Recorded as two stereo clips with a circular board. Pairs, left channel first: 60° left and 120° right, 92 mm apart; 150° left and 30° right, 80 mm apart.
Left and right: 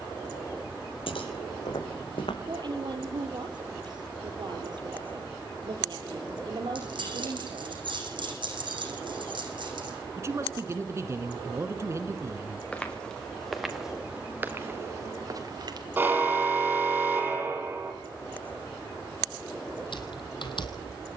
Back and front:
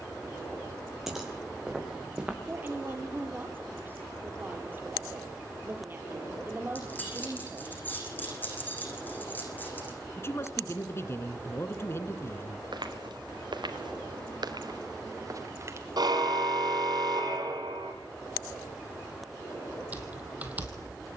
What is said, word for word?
there anyone who wants to apply for that way? Looking at you in the most innocent. But you must begin at the beginning in order to end at the end.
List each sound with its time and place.
1.1 s footsteps: 55° left, 7.5 m; by 2.4 s 50° left, 6.5 m
2.5 s a woman speaking: 90° right, 4.5 m
6.8 s keys jangling: 145° right, 6.5 m
10.2 s a man speaking: 165° right, 1.8 m
12.7 s footsteps: 15° right, 4 m; by 15.9 s 85° right, 3.5 m
16.0 s a car horn: 50° right, 3.5 m
19.9 s typing on a keyboard: 40° left, 2.5 m